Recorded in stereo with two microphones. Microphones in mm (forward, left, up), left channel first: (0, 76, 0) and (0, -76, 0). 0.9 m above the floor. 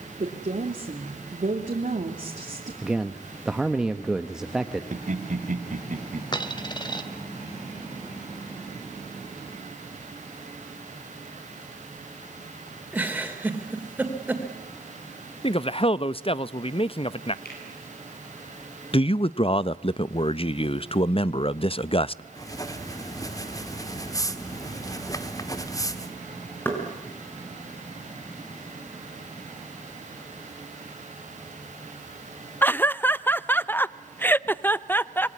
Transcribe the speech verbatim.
But dancing, though denounced... Again, the harmony of good is affected. Think of the hell those devils will be making of it now. Do you withdraw the flippant words you use to a member of this august...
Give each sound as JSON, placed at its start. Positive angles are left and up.
{"t": 0.2, "sound": "a woman speaking", "side_deg": -60, "distance_m": 2.5}
{"t": 2.8, "sound": "a man speaking", "side_deg": -5, "distance_m": 1.0}
{"t": 4.9, "sound": "laughter", "side_deg": -60, "distance_m": 2.5}
{"t": 6.3, "sound": "a dropped coin", "side_deg": 30, "distance_m": 1.8}
{"t": 12.9, "sound": "a giggle", "side_deg": -10, "distance_m": 3.0}
{"t": 15.4, "sound": "a man speaking", "side_deg": 40, "distance_m": 0.6}
{"t": 17.4, "sound": "a finger snap", "side_deg": 80, "distance_m": 9.0}
{"t": 18.9, "sound": "a man speaking", "side_deg": 40, "distance_m": 0.5}
{"t": 22.4, "sound": "writing", "side_deg": 20, "distance_m": 1.3}
{"t": 26.6, "sound": "knocking", "side_deg": 15, "distance_m": 6.0}
{"t": 32.6, "sound": "laughter", "side_deg": 15, "distance_m": 0.5}